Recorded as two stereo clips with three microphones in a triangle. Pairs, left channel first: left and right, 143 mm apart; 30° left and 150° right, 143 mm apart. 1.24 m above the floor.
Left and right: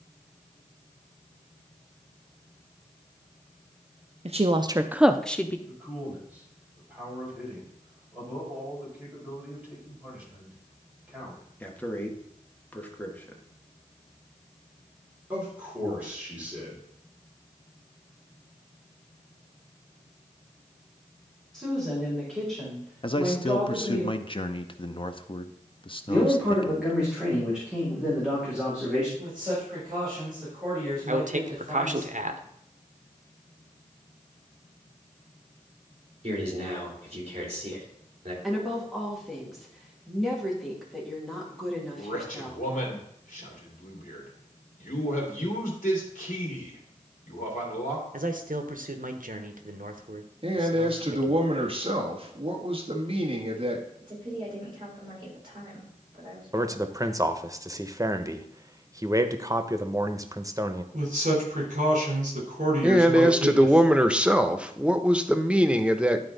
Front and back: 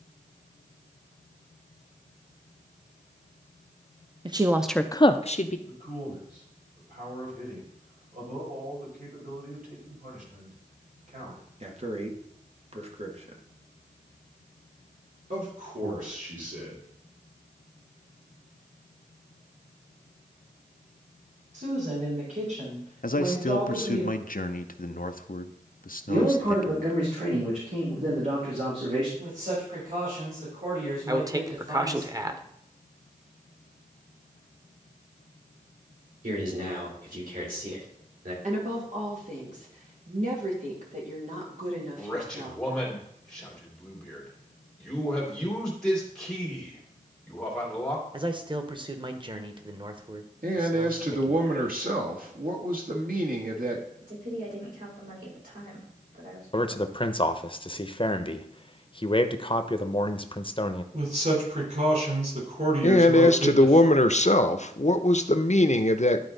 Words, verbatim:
If she lost her cook, she'd be The coolness, the power of hitting, above all, the capability of taking punishment count after a prescription. Of course, she said. As I still pursued my journey to the northward, the The snows only part of thickened. Montgomery's training which came within the doctor's observation. With such precautions, the courtiers I will take the precaution to add. Here it is now, if you care to see it. That And above all things, never think that you're not good enough Wretched yourself. woman, shouted Bluebeard. You have used this key. You have unlocked. As I still pursued my journey to the northward. And as to the woman herself, what was the meaning of that? It's a pity I didn't count the money at the time. But I was over to the Prince office to see Ferrenby. He waved a copy of the morning's Princetonian. With such precautions, the courtiers. And as to the woman herself, what was the meaning of that?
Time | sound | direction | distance
4.2 | a woman speaking | 105° right | 0.6 m
5.7 | a man speaking | 170° right | 4.5 m
11.6 | a man speaking | 170° left | 1.4 m
15.3 | a man speaking | 170° right | 4 m
21.5 | a woman speaking | 175° right | 4 m
23.0 | a man speaking | 40° left | 0.6 m
26.1 | a man speaking | 175° right | 2.5 m
29.2 | a man speaking | 150° right | 4.5 m
31.1 | a man speaking | 85° right | 0.9 m
36.2 | a man speaking | 135° right | 3.5 m
38.4 | a woman speaking | straight behind | 2.5 m
42.0 | a man speaking | 115° left | 3 m
48.1 | a man speaking | 95° right | 1.0 m
50.4 | a man speaking | 140° right | 1.5 m
54.0 | a woman speaking | 145° right | 4.5 m
56.5 | a man speaking | 25° right | 0.7 m
60.9 | a man speaking | 120° right | 3.5 m
62.8 | a man speaking | 10° right | 0.6 m